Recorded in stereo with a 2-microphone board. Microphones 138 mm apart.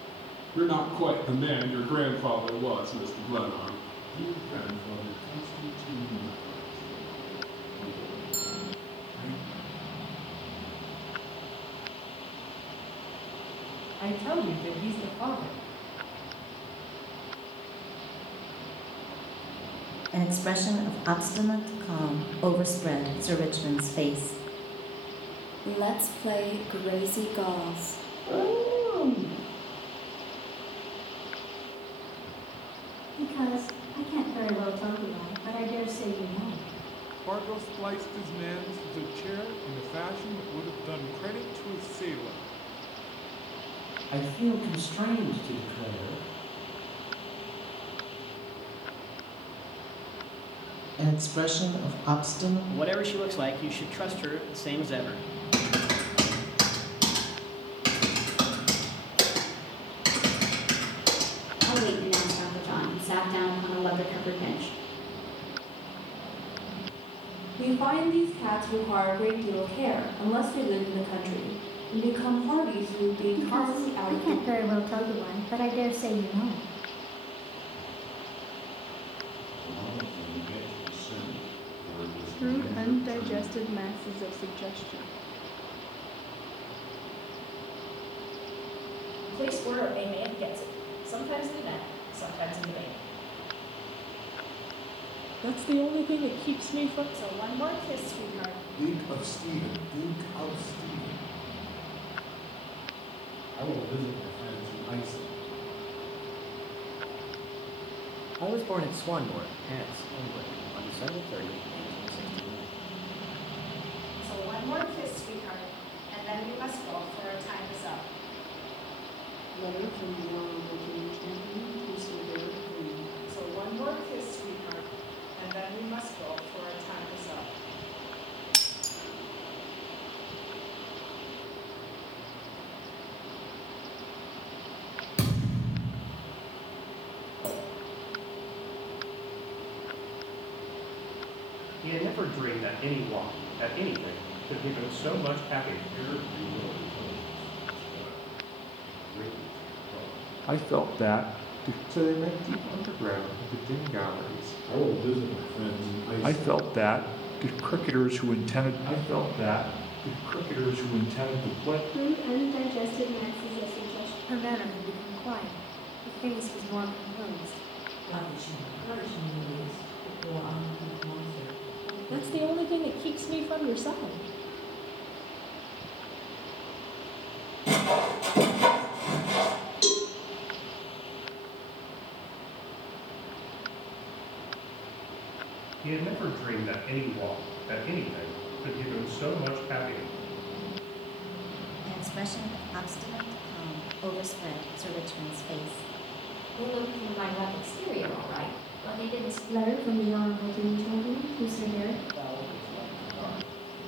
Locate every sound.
0.6 s a man speaking: 45° right (ahead or behind), 1.5 m
4.1 s a man speaking: 25° left (ahead or behind), 4 m
8.3 s a bell: 45° right (ahead or behind), 0.5 m
14.0 s a woman speaking: 20° left (ahead or behind), 3 m
20.1 s a woman speaking: 15° right (ahead or behind), 1.1 m
25.6 s a woman speaking: 40° left (ahead or behind), 1.0 m
28.2 s a cat meowing: 5° right (ahead or behind), 1.7 m
33.2 s a woman speaking: 45° left (ahead or behind), 4 m
37.3 s a man speaking: centre (ahead or behind), 0.7 m
44.1 s a man speaking: 50° right (ahead or behind), 1.7 m
51.0 s a woman speaking: 40° right (ahead or behind), 1.1 m
52.7 s a man speaking: 5° left (ahead or behind), 0.8 m
55.5 s typing on a keyboard: 35° right (ahead or behind), 2.5 m
61.7 s a woman speaking: 60° left (ahead or behind), 2 m
67.6 s a woman speaking: 60° left (ahead or behind), 1.5 m
73.3 s a woman speaking: 10° right (ahead or behind), 1.1 m
79.5 s a man speaking: 75° left (ahead or behind), 3.5 m
82.4 s a woman speaking: 5° left (ahead or behind), 0.5 m
89.2 s a woman speaking: 50° right (ahead or behind), 3 m
95.4 s a woman speaking: 40° right (ahead or behind), 0.7 m
97.1 s a woman speaking: 25° right (ahead or behind), 1.1 m
98.8 s a man speaking: 30° left (ahead or behind), 1.3 m
103.5 s a man speaking: 15° right (ahead or behind), 3 m
108.4 s a man speaking: 15° right (ahead or behind), 0.8 m
114.2 s a woman speaking: 10° right (ahead or behind), 3.5 m
119.5 s a woman speaking: 60° left (ahead or behind), 1.3 m
123.3 s a woman speaking: 30° right (ahead or behind), 3 m
128.5 s breaking glass: 5° left (ahead or behind), 0.9 m
135.2 s a thud: 20° left (ahead or behind), 1.6 m
137.4 s a clink: 45° right (ahead or behind), 3 m
141.8 s a man speaking: 45° right (ahead or behind), 1.3 m
145.9 s a man speaking: 35° left (ahead or behind), 4 m
150.5 s a man speaking: 30° left (ahead or behind), 0.6 m
151.9 s a man speaking: 20° right (ahead or behind), 0.9 m
154.7 s a man speaking: 40° left (ahead or behind), 1.8 m
156.2 s a man speaking: centre (ahead or behind), 0.7 m
158.8 s a man speaking: 5° right (ahead or behind), 1.6 m
161.9 s a woman speaking: 35° left (ahead or behind), 4.5 m
164.3 s a woman speaking: 15° right (ahead or behind), 1.1 m
168.1 s a woman speaking: 65° left (ahead or behind), 2 m
172.1 s a woman speaking: 40° right (ahead or behind), 1.0 m
177.7 s sawing: 60° left (ahead or behind), 4.5 m
179.8 s a cowbell: 55° left (ahead or behind), 4 m
185.8 s a man speaking: 25° right (ahead or behind), 3.5 m
191.8 s a woman speaking: 5° right (ahead or behind), 1.1 m
196.6 s a woman speaking: 40° left (ahead or behind), 3 m
199.5 s a woman speaking: 10° right (ahead or behind), 2.5 m
202.1 s a man speaking: 30° right (ahead or behind), 3 m